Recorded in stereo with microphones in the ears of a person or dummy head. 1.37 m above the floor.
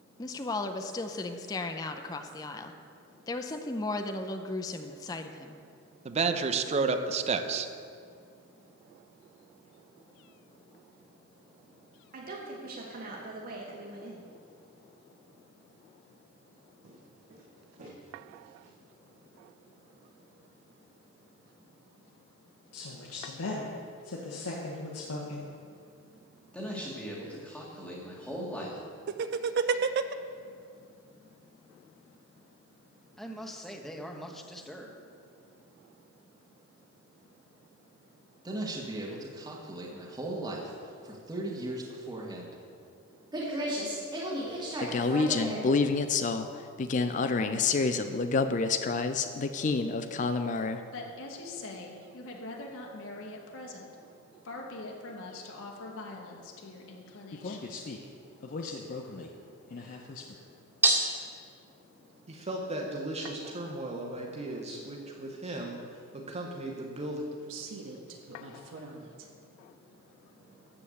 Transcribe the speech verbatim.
Mister Waller was still sitting staring out across the aisle. There was something more than a little gruesome in the sight of him. The Badger strode up the steps. I don't think we shall come out by the way that we went in. So much the better, said the second who had spoken. Then I should be able to calculate my whole life. I must say they are much disturbed. Then I should be able to calculate my whole life for thirty years beforehand. Good gracious, they will be pitch dark. The Galwegian, believing it so, began uttering a series of lugubrious cries, the keen of Connemara. But as you say, you had rather not marry at present. Far be it from us to offer violence to your inclination. Before he could speak, a voice said brokenly, in a half whisper. He felt that delicious turmoil of ideas, which with him accompanied the building. Proceeded to put my foot on it.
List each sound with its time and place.
0.2 s a woman speaking: 20° left (ahead or behind), 0.7 m
6.0 s a man speaking: 45° right (ahead or behind), 0.9 m
12.1 s a woman speaking: 40° right (ahead or behind), 2 m
16.8 s footsteps: 45° right (ahead or behind), 4 m
22.7 s a woman speaking: 80° left, 1.5 m
26.5 s a man speaking: 10° left (ahead or behind), 2.5 m
29.1 s laughter: 50° right (ahead or behind), 0.6 m
33.2 s a man speaking: 5° right (ahead or behind), 1.3 m
38.5 s a man speaking: 30° right (ahead or behind), 1.6 m
43.3 s a woman speaking: 20° right (ahead or behind), 3 m
44.8 s a man speaking: 40° left (ahead or behind), 0.5 m
50.9 s a woman speaking: 70° left (ahead or behind), 2 m
57.3 s a man speaking: 45° left (ahead or behind), 0.9 m
60.8 s breaking glass: 15° right (ahead or behind), 2 m
62.3 s a man speaking: 25° right (ahead or behind), 1.4 m
67.3 s a woman speaking: 80° right, 1.7 m